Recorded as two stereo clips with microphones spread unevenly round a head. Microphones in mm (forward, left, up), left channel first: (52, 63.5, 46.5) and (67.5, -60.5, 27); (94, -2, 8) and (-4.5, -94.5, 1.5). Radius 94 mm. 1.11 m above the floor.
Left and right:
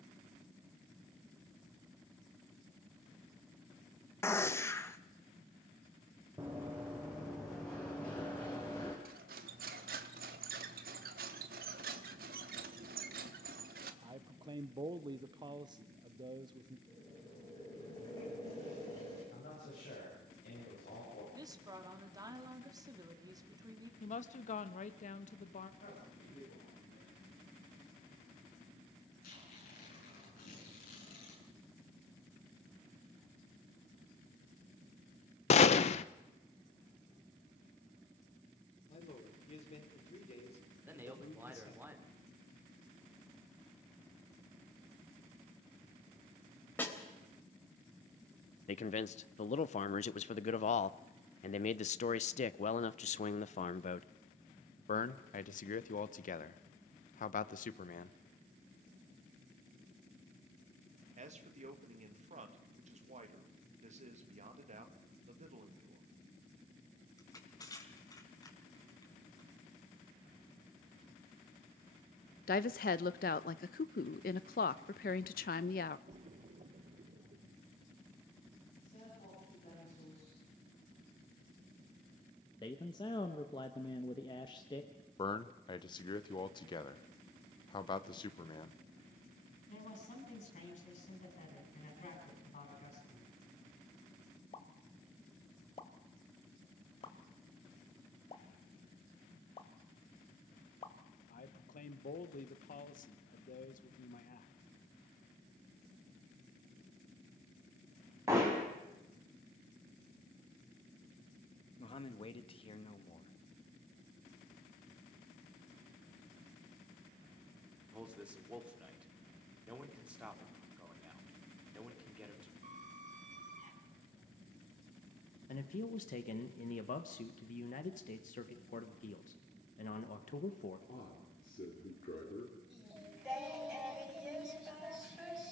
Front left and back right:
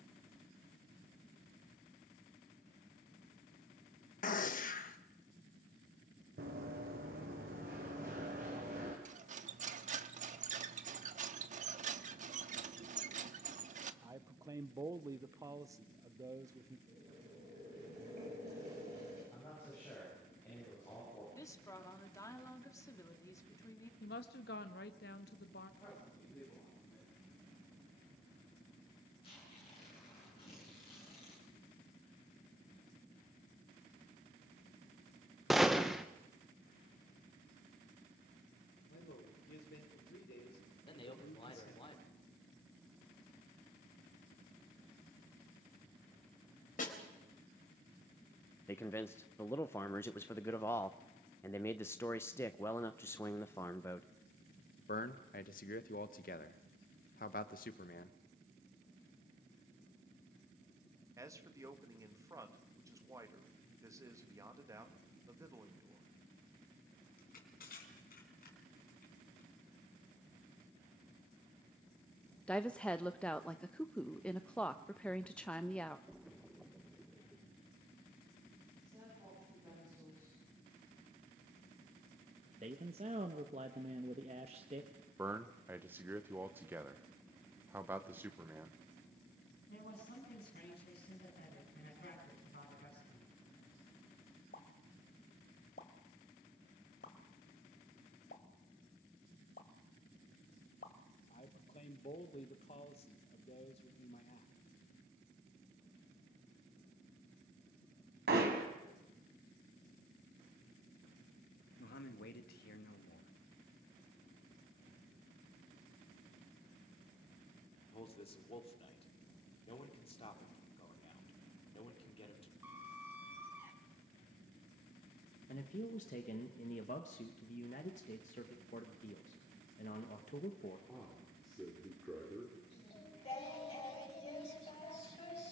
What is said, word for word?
I proclaim boldly the policy of those with me. I'm not so sure. And it was awful. This brought on a dialogue of civilities between the... He must have gone right down to the bottom. He has been for three days. Then they opened wider and wider. They convinced the little farmers it was for the good of all, and they made the story stick well enough to swing the farm vote. Byrne, I disagree with you altogether. How about the Superman? As for the opening in front, which is wider, this is, beyond a doubt, the victualling door. Diva's head looked out like a cuckoo in a clock preparing to chime the hour. Safe and sound, replied the man with the ash stick. Byrne, I disagree with you altogether. How about the Superman? There was something strangely sympathetic and attractive about the rescue. I proclaim boldly the policy of those with whom I act. Muhammad waited to hear no more. Holds this a wolf night. No one can stop him from going out. No one can get him to... An appeal was taken in the above suit to the United States Circuit Court of Appeals, and on October fourth... Ah, said Luke Driver.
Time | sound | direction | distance
4.2 | a gunshot | 25° left | 1.2 m
6.4 | running footsteps | 165° right | 3 m
9.1 | cutlery clinking | 115° right | 0.9 m
14.0 | a man speaking | 85° right | 0.6 m
16.9 | boiling | 170° left | 8 m
19.3 | a man speaking | 120° left | 7.5 m
21.3 | a woman speaking | 25° right | 2.5 m
24.0 | a woman speaking | 75° left | 1.0 m
25.8 | a man speaking | 120° left | 9 m
29.2 | tearing paper | 110° left | 9 m
35.5 | a gunshot | 135° left | 0.6 m
38.9 | a man speaking | 65° left | 4 m
40.9 | a man speaking | 10° right | 3 m
46.8 | a snare drum | 25° left | 3.5 m
48.7 | a man speaking | 120° left | 0.6 m
54.9 | a man speaking | 80° left | 0.7 m
61.2 | a man speaking | 70° right | 1.9 m
67.2 | crushing | 40° left | 4.5 m
72.5 | a woman speaking | 130° left | 0.5 m
76.1 | a splash | 45° right | 0.7 m
78.8 | a woman speaking | 150° left | 10 m
82.6 | a man speaking | 165° left | 0.9 m
85.2 | a man speaking | 150° left | 0.8 m
89.7 | a man speaking | 80° left | 8 m
94.5 | a pop | 65° left | 1.6 m
101.3 | a man speaking | 100° left | 1.0 m
108.3 | hammering | 160° right | 3 m
111.8 | a man speaking | 50° left | 1.4 m
117.9 | a man speaking | straight ahead | 3 m
122.6 | a squeak | 65° right | 3 m
125.5 | a man speaking | 90° left | 1.2 m
130.9 | a man speaking | 135° left | 3 m
132.7 | singing | straight ahead | 6.5 m